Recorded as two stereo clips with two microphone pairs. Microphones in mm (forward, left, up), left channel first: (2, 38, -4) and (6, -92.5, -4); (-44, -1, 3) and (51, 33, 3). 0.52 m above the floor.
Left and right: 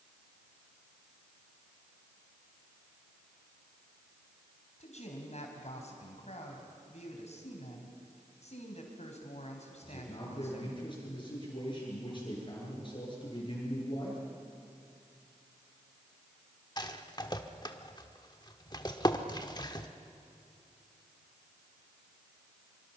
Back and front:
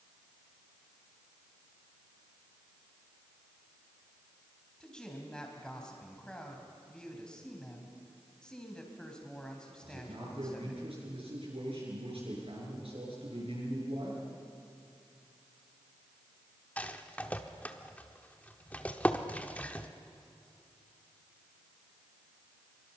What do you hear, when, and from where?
4.8 s a man speaking: 120° left, 3.5 m
9.8 s a man speaking: 40° left, 8.5 m
16.8 s a rattle: 130° left, 1.1 m